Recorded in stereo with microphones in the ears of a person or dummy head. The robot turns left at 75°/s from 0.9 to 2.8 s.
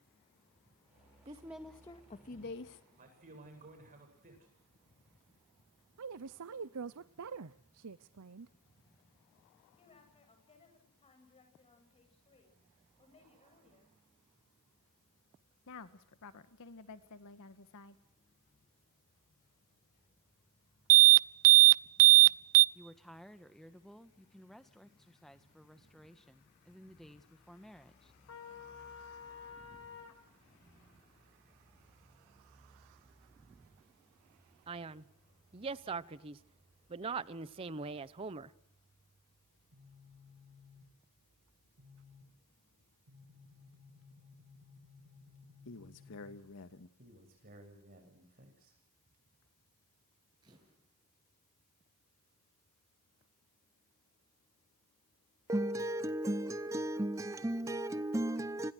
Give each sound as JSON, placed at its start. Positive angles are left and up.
{"t": 1.2, "sound": "a woman speaking", "azimuth_deg": -150, "distance_m": 1.8}
{"t": 3.0, "sound": "a man speaking", "side_deg": -40, "distance_m": 8.5}
{"t": 6.0, "sound": "a woman speaking", "side_deg": -75, "distance_m": 0.8}
{"t": 9.8, "sound": "a woman speaking", "side_deg": 25, "distance_m": 9.0}
{"t": 15.7, "sound": "a woman speaking", "side_deg": 70, "distance_m": 2.0}
{"t": 20.9, "sound": "an alarm", "side_deg": -70, "distance_m": 0.5}
{"t": 22.8, "sound": "a woman speaking", "side_deg": 5, "distance_m": 1.6}
{"t": 28.3, "sound": "a trumpet", "side_deg": 75, "distance_m": 4.5}
{"t": 34.7, "sound": "a man speaking", "side_deg": -30, "distance_m": 1.1}
{"t": 39.5, "sound": "a phone buzzing", "side_deg": -70, "distance_m": 7.5}
{"t": 45.6, "sound": "a man speaking", "side_deg": 70, "distance_m": 2.0}
{"t": 47.0, "sound": "a man speaking", "side_deg": -40, "distance_m": 7.5}
{"t": 50.4, "sound": "a camera shutter", "side_deg": -25, "distance_m": 9.0}
{"t": 55.5, "sound": "a guitar", "side_deg": -15, "distance_m": 0.8}